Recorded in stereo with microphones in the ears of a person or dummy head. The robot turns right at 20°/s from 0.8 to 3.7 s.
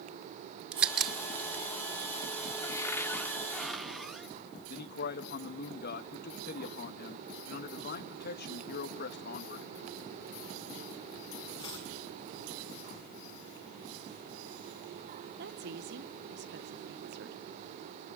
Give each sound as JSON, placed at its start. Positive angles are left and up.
{"t": 0.7, "sound": "a crack", "side_deg": 0, "distance_m": 2.5}
{"t": 2.6, "sound": "a cupboard door", "side_deg": 15, "distance_m": 1.6}
{"t": 4.7, "sound": "a man speaking", "side_deg": 40, "distance_m": 1.5}
{"t": 11.6, "sound": "chopping", "side_deg": 25, "distance_m": 7.0}
{"t": 15.4, "sound": "a woman speaking", "side_deg": -65, "distance_m": 0.9}